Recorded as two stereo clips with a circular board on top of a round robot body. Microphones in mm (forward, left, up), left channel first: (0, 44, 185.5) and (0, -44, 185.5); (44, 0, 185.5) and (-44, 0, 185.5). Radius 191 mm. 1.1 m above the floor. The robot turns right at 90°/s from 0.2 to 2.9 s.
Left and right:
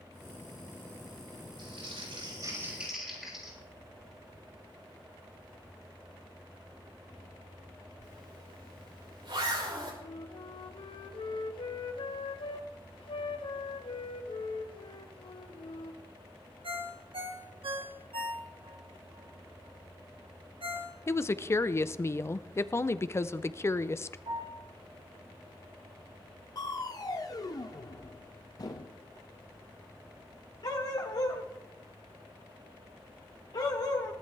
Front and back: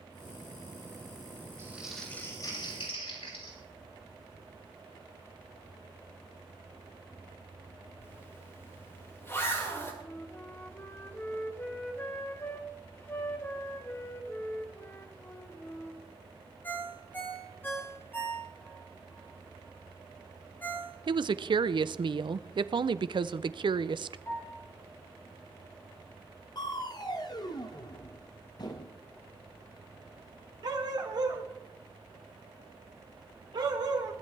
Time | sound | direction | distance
1.6 | crumpling | 120° right | 6.5 m
8.0 | a zipper | 60° right | 5 m
10.0 | a flute | 65° left | 1.0 m
16.6 | a ringtone | 70° right | 2.5 m
21.1 | a woman speaking | 150° left | 0.7 m
24.3 | a piano | 65° right | 5 m
26.6 | crushing | 40° left | 0.9 m
30.6 | a dog barking | 135° left | 1.5 m